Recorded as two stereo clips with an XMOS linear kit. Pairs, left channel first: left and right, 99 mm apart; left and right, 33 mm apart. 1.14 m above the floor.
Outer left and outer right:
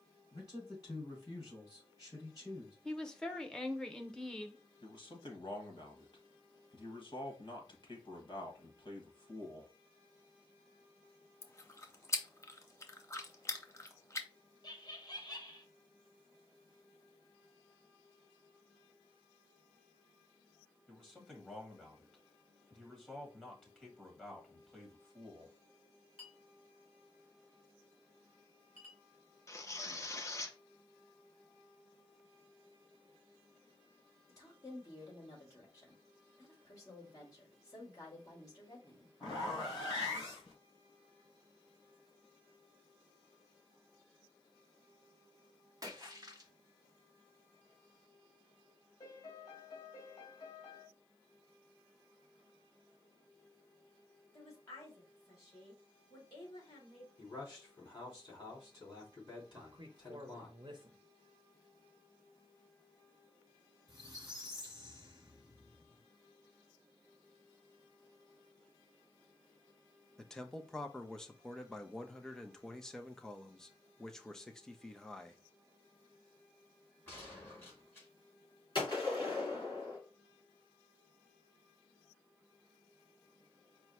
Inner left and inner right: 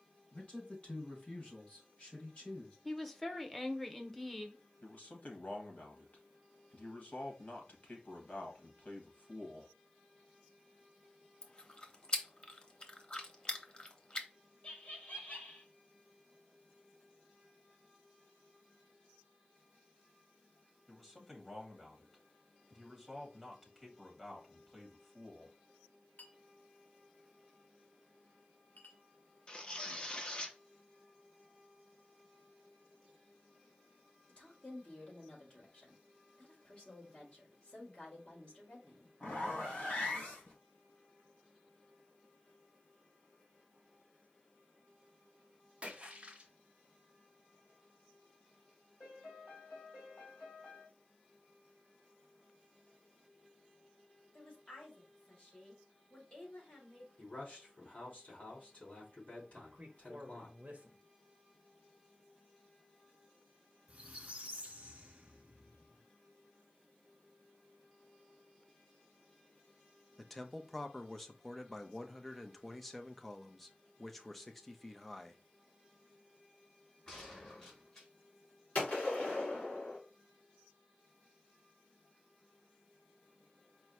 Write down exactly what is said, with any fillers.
Which of the two refusals should he choose? He was very angry indeed. There was something wrong about it, and he resolved not to caper about and play the fool. There was something wrong about it, and he resolved not to caper about and play the fool. Talk then veered in another direction, that of personal adventure, so guided by Mister Redman. She, when Abraham made... He rushed from house to house till after bedtime, ten o'clock. Listen. The temple proper was supported by one hundred twenty-seven columns, which were sixty feet high.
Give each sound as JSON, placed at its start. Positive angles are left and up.
{"t": 0.3, "sound": "a man speaking", "side_deg": 40, "distance_m": 2.5}
{"t": 2.9, "sound": "a woman speaking", "side_deg": 5, "distance_m": 0.7}
{"t": 4.8, "sound": "a man speaking", "side_deg": 50, "distance_m": 1.6}
{"t": 11.4, "sound": "chewing", "side_deg": 30, "distance_m": 0.6}
{"t": 14.6, "sound": "laughter", "side_deg": 45, "distance_m": 1.2}
{"t": 20.9, "sound": "a man speaking", "side_deg": 5, "distance_m": 1.7}
{"t": 26.2, "sound": "a clink", "side_deg": 60, "distance_m": 1.0}
{"t": 29.5, "sound": "tearing paper", "side_deg": 30, "distance_m": 0.6}
{"t": 34.3, "sound": "a woman speaking", "side_deg": 35, "distance_m": 2.0}
{"t": 39.2, "sound": "a zipper", "side_deg": 40, "distance_m": 2.5}
{"t": 45.8, "sound": "a splash", "side_deg": -35, "distance_m": 1.0}
{"t": 49.0, "sound": "a piano", "side_deg": 35, "distance_m": 2.5}
{"t": 54.3, "sound": "a woman speaking", "side_deg": 35, "distance_m": 3.0}
{"t": 57.2, "sound": "a man speaking", "side_deg": 45, "distance_m": 2.5}
{"t": 59.5, "sound": "a man speaking", "side_deg": -45, "distance_m": 0.7}
{"t": 63.9, "sound": "a squeak", "side_deg": -45, "distance_m": 1.2}
{"t": 70.2, "sound": "a man speaking", "side_deg": 5, "distance_m": 0.6}
{"t": 77.1, "sound": "a gunshot", "side_deg": 20, "distance_m": 2.0}
{"t": 78.8, "sound": "a gunshot", "side_deg": 50, "distance_m": 3.0}